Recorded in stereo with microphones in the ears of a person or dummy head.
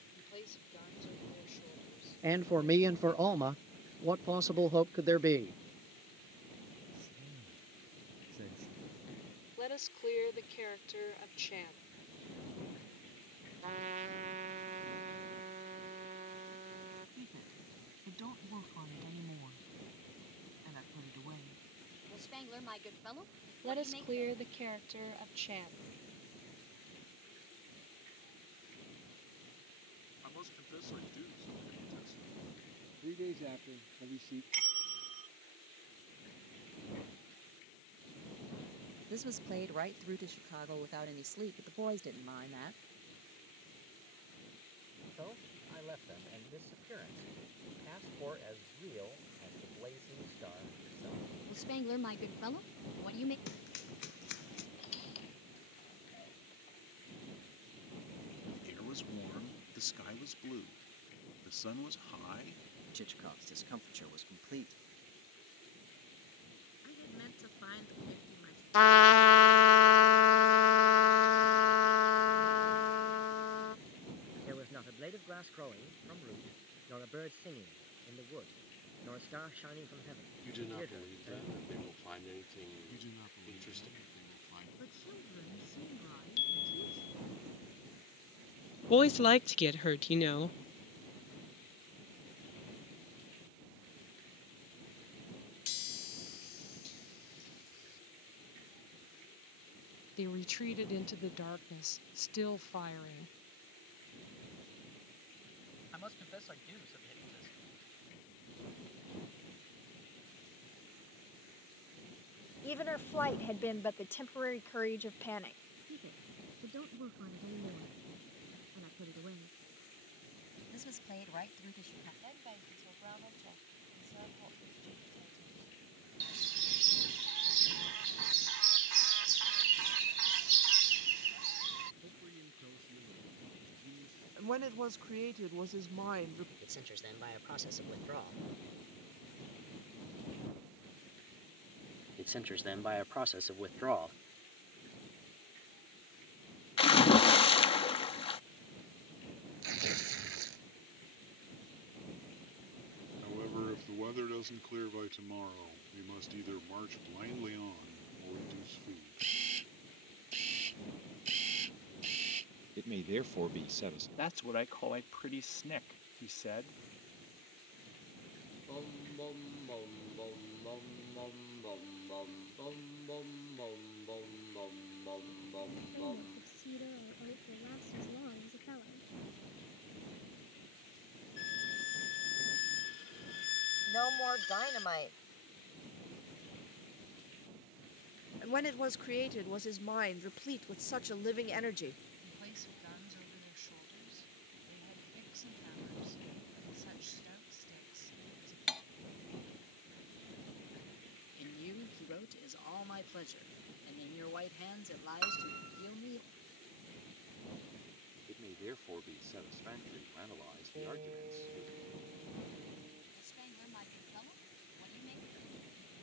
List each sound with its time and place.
0.1 s a woman speaking: 30° left (ahead or behind); by 3.2 s 50° left (ahead or behind)
2.2 s a man speaking: 15° right (ahead or behind)
6.9 s a man speaking: 45° right (ahead or behind)
9.6 s a woman speaking: 50° left (ahead or behind)
13.6 s a trumpet: 40° right (ahead or behind)
17.2 s a woman speaking: 75° right (ahead or behind)
22.1 s a woman speaking: 5° left (ahead or behind)
23.6 s a woman speaking: 35° right (ahead or behind)
30.2 s a man speaking: 70° left (ahead or behind)
33.0 s a man speaking: 45° right (ahead or behind)
34.5 s a bell: 40° right (ahead or behind)
39.1 s a woman speaking: 50° right (ahead or behind)
45.2 s a man speaking: 15° right (ahead or behind)
51.5 s a woman speaking: 75° left (ahead or behind)
53.5 s running footsteps: 60° left (ahead or behind); by 54.7 s 65° left (ahead or behind)
54.8 s a squeak: 35° left (ahead or behind)
58.5 s a man speaking: 75° left (ahead or behind)
62.9 s a man speaking: 60° right (ahead or behind)
66.8 s a woman speaking: 80° left
68.7 s a trumpet: 80° left
74.5 s a man speaking: 5° right (ahead or behind)
80.4 s a man speaking: 5° left (ahead or behind)
82.9 s a man speaking: 60° left (ahead or behind)
84.8 s a woman speaking: 75° left (ahead or behind)
86.4 s a chime: 60° left (ahead or behind)
88.9 s a woman speaking: 30° left (ahead or behind)
95.7 s a chime: 50° left (ahead or behind)
100.2 s a woman speaking: 75° left (ahead or behind)
105.9 s a man speaking: 10° left (ahead or behind)
112.6 s a woman speaking: 15° left (ahead or behind)
115.9 s a woman speaking: 70° right (ahead or behind)
120.7 s a woman speaking: 50° left (ahead or behind)
122.2 s a woman speaking: 30° right (ahead or behind)
126.2 s a bird: 60° right (ahead or behind)
132.0 s a man speaking: 65° right (ahead or behind)
134.4 s a woman speaking: 85° right
136.6 s a man speaking: 60° right (ahead or behind)
142.2 s a man speaking: 10° right (ahead or behind)
146.8 s a splash: 30° left (ahead or behind)
149.6 s tearing paper: 70° right (ahead or behind)
153.2 s a man speaking: 55° right (ahead or behind)
159.2 s a camera shutter: 40° right (ahead or behind)
162.8 s a man speaking: 40° right (ahead or behind)
164.2 s a man speaking: 40° left (ahead or behind)
168.7 s singing: 15° left (ahead or behind)
175.7 s a woman speaking: 85° left
181.4 s a violin: 65° left (ahead or behind)
183.9 s a woman speaking: 25° left (ahead or behind)
188.4 s a woman speaking: 45° left (ahead or behind)
192.2 s a woman speaking: 75° right (ahead or behind)
198.7 s cutlery clinking: 5° right (ahead or behind)
201.3 s a man speaking: 75° left (ahead or behind)
205.2 s a piano: 80° right
208.3 s a man speaking: 20° right (ahead or behind)
210.8 s a piano: 40° right (ahead or behind)
213.1 s a woman speaking: 60° left (ahead or behind)